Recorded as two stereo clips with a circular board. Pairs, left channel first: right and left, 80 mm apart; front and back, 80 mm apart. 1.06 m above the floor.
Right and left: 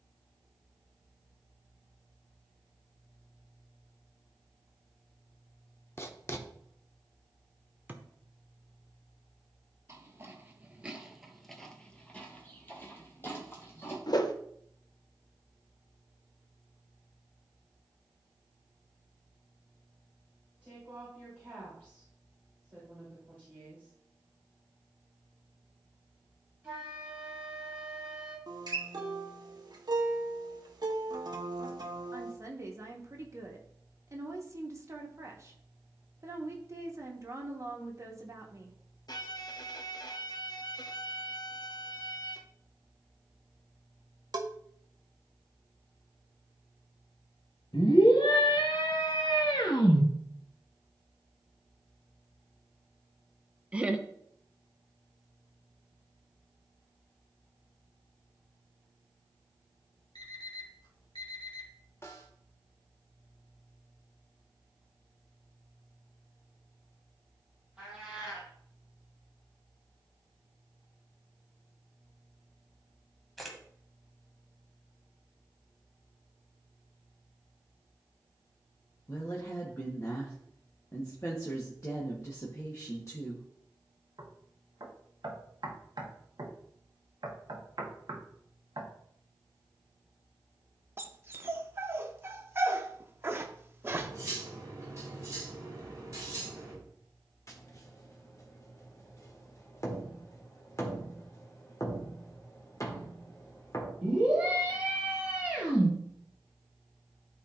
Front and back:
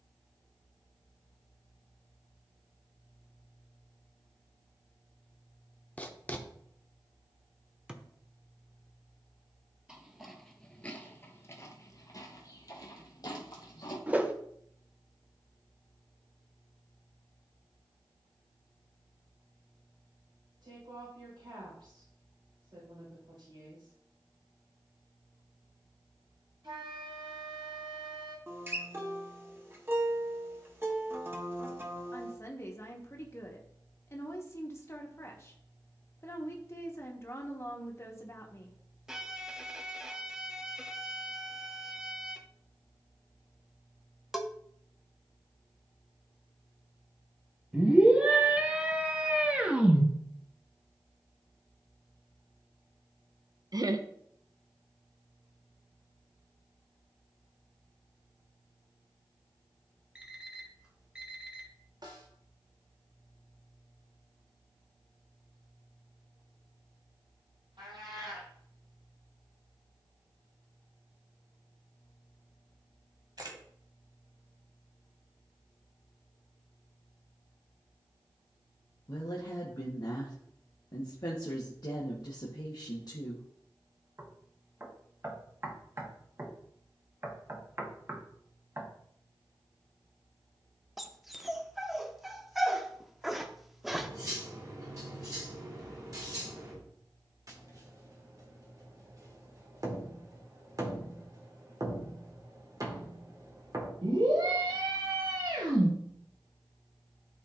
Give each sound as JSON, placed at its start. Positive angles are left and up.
{"t": 6.0, "sound": "writing", "azimuth_deg": -60, "distance_m": 0.7}
{"t": 7.9, "sound": "a thud", "azimuth_deg": 115, "distance_m": 0.7}
{"t": 9.9, "sound": "footsteps", "azimuth_deg": 110, "distance_m": 1.3}
{"t": 14.1, "sound": "a whoosh", "azimuth_deg": -110, "distance_m": 0.6}
{"t": 20.6, "sound": "a woman speaking", "azimuth_deg": 160, "distance_m": 3.5}
{"t": 26.6, "sound": "a flute", "azimuth_deg": 160, "distance_m": 4.0}
{"t": 28.5, "sound": "a guitar", "azimuth_deg": 120, "distance_m": 1.1}
{"t": 32.1, "sound": "a woman speaking", "azimuth_deg": 50, "distance_m": 1.1}
{"t": 39.1, "sound": "a violin", "azimuth_deg": -100, "distance_m": 0.6}
{"t": 44.3, "sound": "a bell", "azimuth_deg": 95, "distance_m": 0.7}
{"t": 47.7, "sound": "a scream", "azimuth_deg": -105, "distance_m": 1.3}
{"t": 53.7, "sound": "laughter", "azimuth_deg": 165, "distance_m": 0.5}
{"t": 60.1, "sound": "an alarm clock", "azimuth_deg": -100, "distance_m": 2.0}
{"t": 62.0, "sound": "a snare drum", "azimuth_deg": -145, "distance_m": 1.3}
{"t": 67.8, "sound": "a cat meowing", "azimuth_deg": 170, "distance_m": 3.5}
{"t": 73.4, "sound": "a camera shutter", "azimuth_deg": 180, "distance_m": 1.4}
{"t": 79.1, "sound": "a woman speaking", "azimuth_deg": -35, "distance_m": 1.1}
{"t": 84.2, "sound": "knocking", "azimuth_deg": 120, "distance_m": 1.2}
{"t": 91.0, "sound": "a dog barking", "azimuth_deg": 95, "distance_m": 0.6}
{"t": 93.9, "sound": "cutlery clinking", "azimuth_deg": 140, "distance_m": 3.0}
{"t": 97.5, "sound": "tapping", "azimuth_deg": -135, "distance_m": 1.6}
{"t": 104.0, "sound": "a scream", "azimuth_deg": 165, "distance_m": 2.0}